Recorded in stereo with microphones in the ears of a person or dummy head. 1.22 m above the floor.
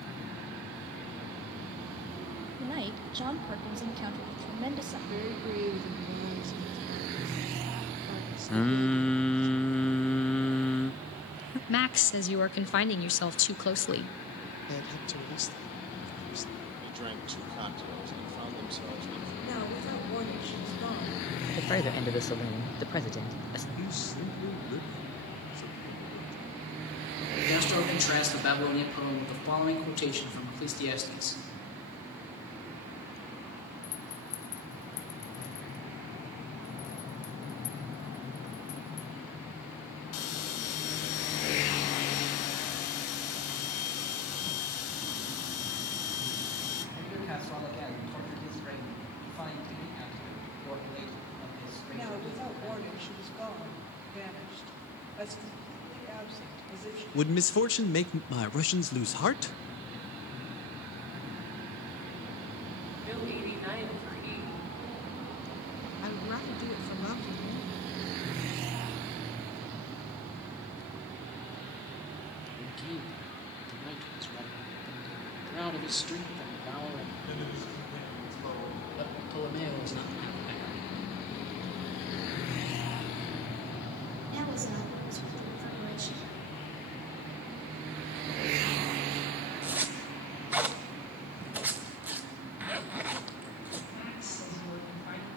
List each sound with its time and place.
2.6 s a woman speaking: 20° right (ahead or behind), 1.7 m
5.1 s a woman speaking: 45° right (ahead or behind), 1.7 m
8.5 s singing: 10° left (ahead or behind), 0.5 m
11.7 s a woman speaking: 60° left (ahead or behind), 0.5 m
14.7 s a man speaking: 60° left (ahead or behind), 0.9 m
16.8 s a man speaking: 30° right (ahead or behind), 2 m
19.4 s a woman speaking: 60° left (ahead or behind), 4.5 m
21.5 s a man speaking: 20° left (ahead or behind), 0.7 m
23.8 s a man speaking: 85° left, 1.0 m
27.5 s a man speaking: 75° left (ahead or behind), 4 m
33.8 s a rattle: 70° left (ahead or behind), 2.5 m
40.1 s a bell: 80° left, 2 m
47.0 s a man speaking: 10° left (ahead or behind), 8.5 m
51.9 s a woman speaking: 5° right (ahead or behind), 7.5 m
57.1 s a man speaking: 65° left (ahead or behind), 0.5 m
63.0 s a woman speaking: 10° right (ahead or behind), 9 m
66.0 s a woman speaking: 70° left (ahead or behind), 1.3 m
72.5 s a man speaking: centre (ahead or behind), 2.5 m
77.3 s a man speaking: 80° left, 6.5 m
79.0 s a man speaking: 45° left (ahead or behind), 5.5 m
84.3 s a woman speaking: 70° right (ahead or behind), 9.5 m
89.6 s a zipper: 10° right (ahead or behind), 1.5 m
93.9 s a woman speaking: 55° left (ahead or behind), 8 m